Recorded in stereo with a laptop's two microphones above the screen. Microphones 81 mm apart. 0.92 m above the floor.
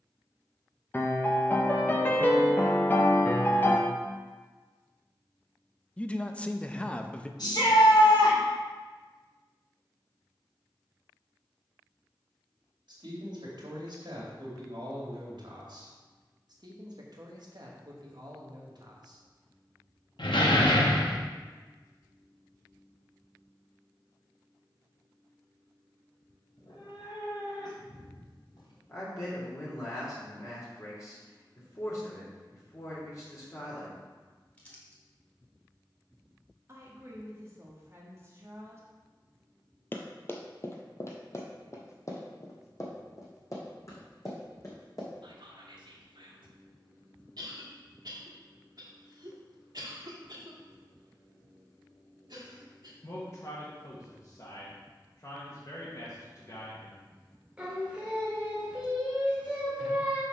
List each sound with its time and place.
0.9 s a piano: 25° left (ahead or behind), 0.7 m
6.0 s a man speaking: 15° left (ahead or behind), 0.7 m
7.4 s a shout: 60° left (ahead or behind), 3 m
12.9 s a man speaking: 70° right (ahead or behind), 2.5 m
16.5 s a man speaking: 60° right (ahead or behind), 1.3 m
20.2 s a door slam: 75° left (ahead or behind), 0.9 m
26.5 s a cat meowing: 65° left (ahead or behind), 2.5 m
28.9 s a man speaking: 40° left (ahead or behind), 2.5 m
34.6 s crumpling: 20° left (ahead or behind), 3 m
36.7 s a woman speaking: 35° right (ahead or behind), 1.3 m
39.9 s running footsteps: 25° left (ahead or behind), 1.0 m; by 45.1 s 40° left (ahead or behind), 3.5 m
45.2 s whispering: 75° right (ahead or behind), 1.4 m
47.4 s a cough: 60° right (ahead or behind), 2 m
53.0 s a man speaking: 40° left (ahead or behind), 1.4 m
57.6 s singing: 15° right (ahead or behind), 1.5 m